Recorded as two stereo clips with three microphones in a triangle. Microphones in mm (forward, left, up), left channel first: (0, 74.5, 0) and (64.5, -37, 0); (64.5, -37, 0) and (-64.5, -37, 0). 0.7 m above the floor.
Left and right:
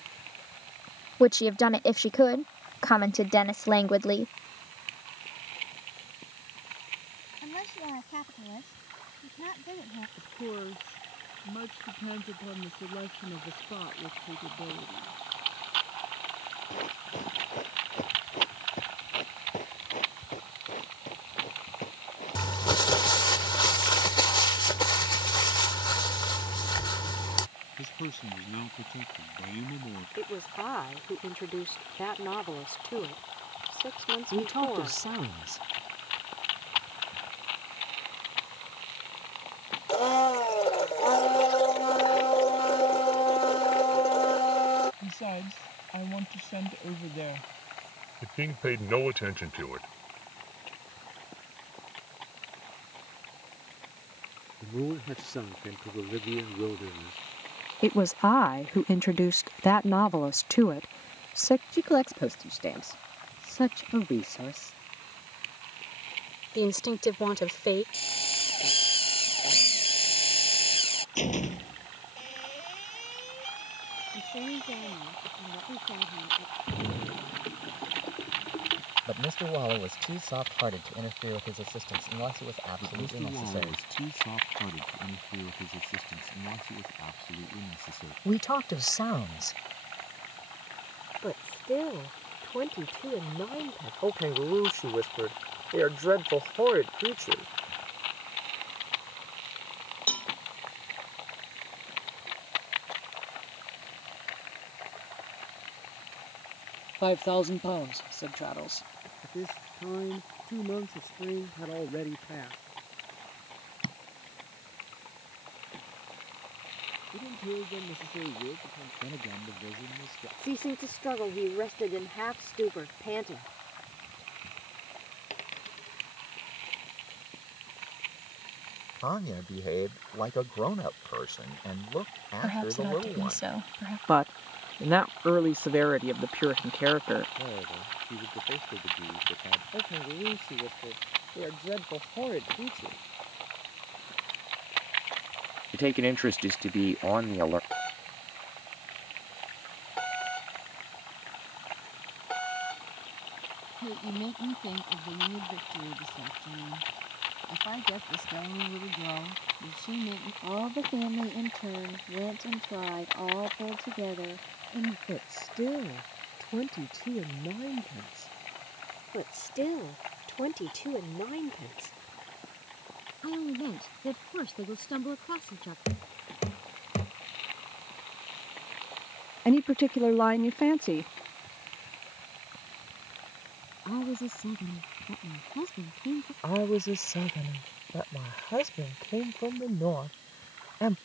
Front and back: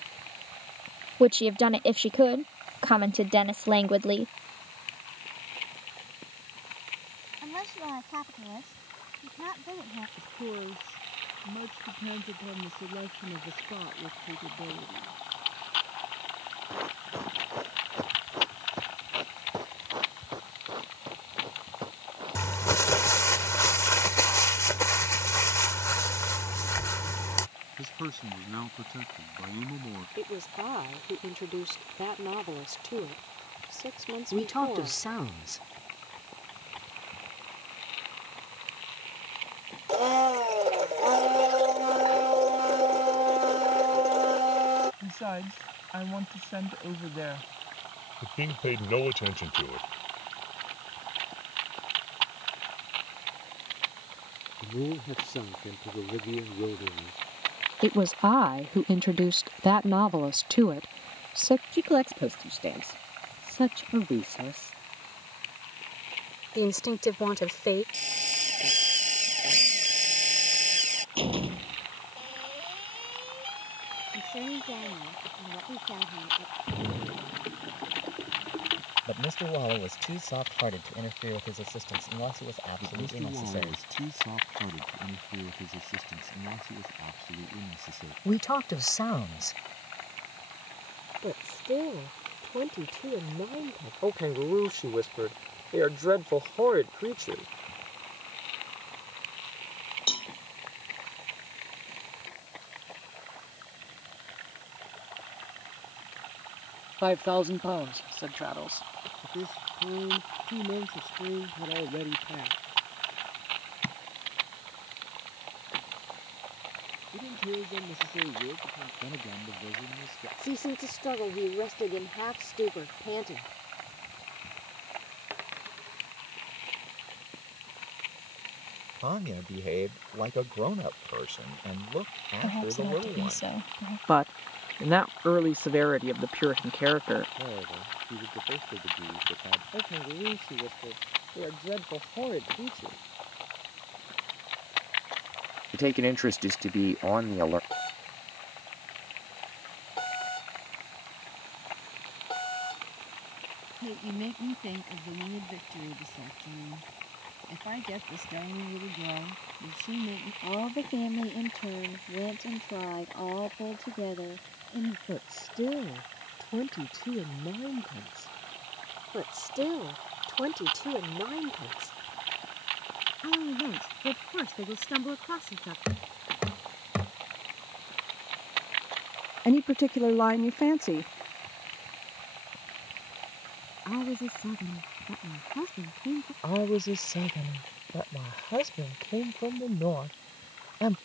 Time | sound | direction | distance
1.2 | a woman speaking | 170° left | ?
7.4 | a woman speaking | 120° left | ?
10.2 | a woman speaking | 155° left | ?
16.7 | running footsteps | 110° left | ?
22.4 | crumpling | 65° left | ?
27.8 | a man speaking | 120° left | ?
30.2 | a woman speaking | 165° right | ?
34.3 | a man speaking | 90° right | ?
39.9 | a blender | 155° left | ?
45.0 | a woman speaking | 110° left | ?
48.2 | a man speaking | 15° left | ?
54.6 | a man speaking | 30° left | ?
57.8 | a woman speaking | 175° left | ?
61.7 | a man speaking | 175° left | ?
66.5 | a woman speaking | 60° left | ?
67.9 | a drill | 160° left | ?
71.2 | a door slam | 135° left | ?
74.1 | a woman speaking | 95° left | ?
76.7 | a splash | 135° left | ?
79.1 | a man speaking | 10° right | ?
82.8 | a man speaking | 160° left | ?
88.2 | a man speaking | 60° left | ?
91.2 | a woman speaking | 165° right | ?
94.0 | a man speaking | 125° right | ?
100.1 | a cowbell | 40° left | ?
107.0 | a man speaking | 105° left | ?
109.2 | a man speaking | 170° right | ?
113.8 | tapping | 75° left | ?
117.1 | a man speaking | 160° left | ?
119.0 | a man speaking | 60° left | ?
120.4 | a woman speaking | 45° left | ?
125.3 | a dropped coin | 105° left | ?
129.0 | a man speaking | 175° left | ?
132.4 | a woman speaking | 25° left | ?
134.1 | a woman speaking | 120° right | ?
137.4 | a man speaking | 135° left | ?
139.7 | a man speaking | 55° left | ?
145.7 | a man speaking | 125° right | ?
147.7 | a doorbell | 40° left | ?
153.8 | a woman speaking | 175° left | ?
160.4 | a woman speaking | 15° right | ?
165.1 | a woman speaking | 60° left | ?
169.1 | a woman speaking | 125° left | ?
173.2 | a woman speaking | 70° left | ?
175.9 | knocking | 100° left | ?
179.4 | a woman speaking | 50° left | ?
183.8 | a woman speaking | 75° left | ?
186.4 | a woman speaking | 55° left | ?